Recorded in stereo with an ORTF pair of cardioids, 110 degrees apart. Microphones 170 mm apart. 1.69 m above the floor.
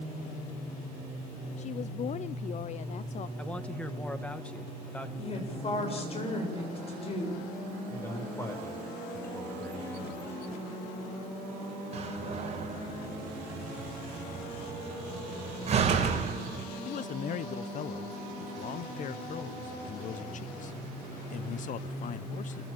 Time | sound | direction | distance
1.6 | a woman speaking | 45° left | 0.6 m
3.4 | a man speaking | 5° left | 2.5 m
5.2 | a woman speaking | 35° left | 7.5 m
7.9 | a man speaking | 15° left | 8.5 m
11.9 | a door slam | 40° right | 5 m
16.9 | a man speaking | 50° left | 0.8 m